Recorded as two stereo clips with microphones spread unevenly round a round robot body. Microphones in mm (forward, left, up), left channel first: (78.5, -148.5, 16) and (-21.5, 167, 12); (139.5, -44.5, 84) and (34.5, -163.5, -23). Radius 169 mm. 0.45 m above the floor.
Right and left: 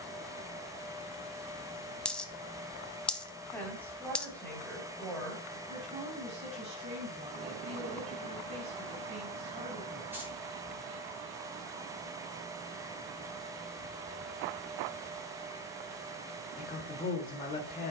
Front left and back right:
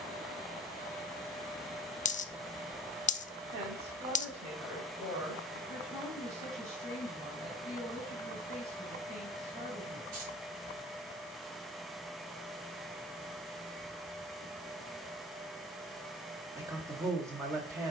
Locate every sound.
2.0 s a dropped coin: 15° left, 0.7 m
3.5 s a woman speaking: 160° right, 3.5 m
5.7 s a woman speaking: straight behind, 6 m
10.1 s keys jangling: 170° right, 6 m
16.6 s a man speaking: 130° right, 1.9 m